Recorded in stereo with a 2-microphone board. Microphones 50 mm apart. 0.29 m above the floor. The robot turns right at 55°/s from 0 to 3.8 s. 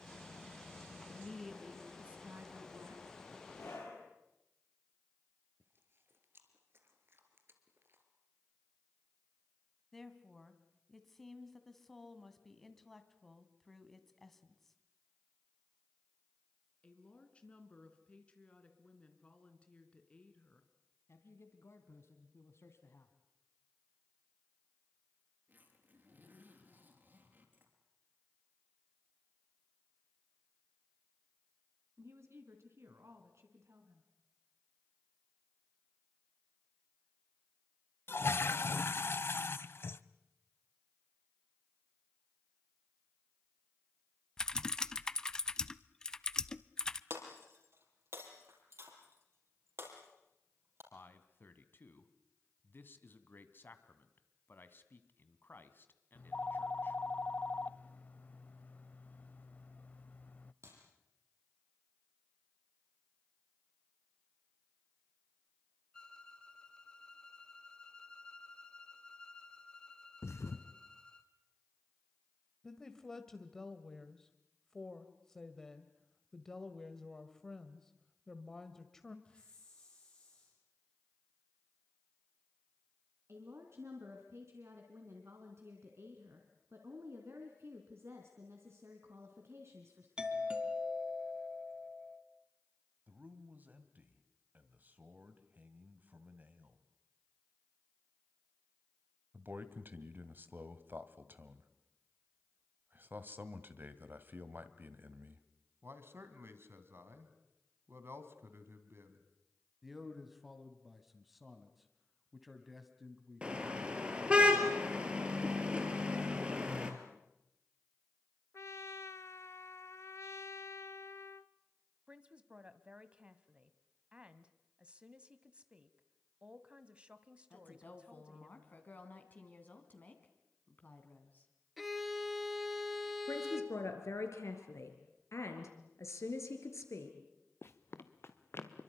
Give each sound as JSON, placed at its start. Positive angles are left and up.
{"t": 1.1, "sound": "a woman speaking", "azimuth_deg": 160, "distance_m": 4.0}
{"t": 3.6, "sound": "a scream", "side_deg": 75, "distance_m": 9.0}
{"t": 5.6, "sound": "chewing", "side_deg": -55, "distance_m": 3.0}
{"t": 9.9, "sound": "a woman speaking", "side_deg": 5, "distance_m": 2.0}
{"t": 16.8, "sound": "a woman speaking", "side_deg": 20, "distance_m": 3.0}
{"t": 21.1, "sound": "a man speaking", "side_deg": 65, "distance_m": 1.9}
{"t": 25.5, "sound": "a zipper", "side_deg": -40, "distance_m": 5.0}
{"t": 32.0, "sound": "a woman speaking", "side_deg": -70, "distance_m": 3.5}
{"t": 38.1, "sound": "a toilet flushing", "side_deg": 55, "distance_m": 0.7}
{"t": 44.4, "sound": "typing on a keyboard", "side_deg": 15, "distance_m": 0.6}
{"t": 47.1, "sound": "breaking glass", "side_deg": -60, "distance_m": 6.0}
{"t": 50.9, "sound": "a man speaking", "side_deg": 45, "distance_m": 1.9}
{"t": 56.1, "sound": "a phone ringing", "side_deg": 35, "distance_m": 0.5}
{"t": 60.6, "sound": "a clap", "side_deg": -65, "distance_m": 8.5}
{"t": 65.9, "sound": "a violin", "side_deg": 15, "distance_m": 1.8}
{"t": 70.2, "sound": "a thud", "side_deg": 70, "distance_m": 1.5}
{"t": 72.6, "sound": "a woman speaking", "side_deg": 10, "distance_m": 1.6}
{"t": 79.2, "sound": "a hiss", "side_deg": 20, "distance_m": 8.5}
{"t": 83.3, "sound": "a woman speaking", "side_deg": -65, "distance_m": 2.5}
{"t": 90.2, "sound": "a doorbell", "side_deg": -20, "distance_m": 3.5}
{"t": 93.1, "sound": "a man speaking", "side_deg": -35, "distance_m": 1.9}
{"t": 99.3, "sound": "a man speaking", "side_deg": -45, "distance_m": 1.7}
{"t": 105.8, "sound": "a man speaking", "side_deg": -55, "distance_m": 3.0}
{"t": 109.8, "sound": "a man speaking", "side_deg": 0, "distance_m": 1.8}
{"t": 113.4, "sound": "a car horn", "side_deg": -25, "distance_m": 3.0}
{"t": 118.5, "sound": "a trumpet", "side_deg": 75, "distance_m": 0.8}
{"t": 122.1, "sound": "a man speaking", "side_deg": -25, "distance_m": 1.5}
{"t": 127.5, "sound": "a woman speaking", "side_deg": 40, "distance_m": 2.5}
{"t": 131.8, "sound": "a violin", "side_deg": 0, "distance_m": 1.7}
{"t": 133.3, "sound": "a man speaking", "side_deg": 75, "distance_m": 4.5}
{"t": 137.6, "sound": "running footsteps", "side_deg": 55, "distance_m": 1.3}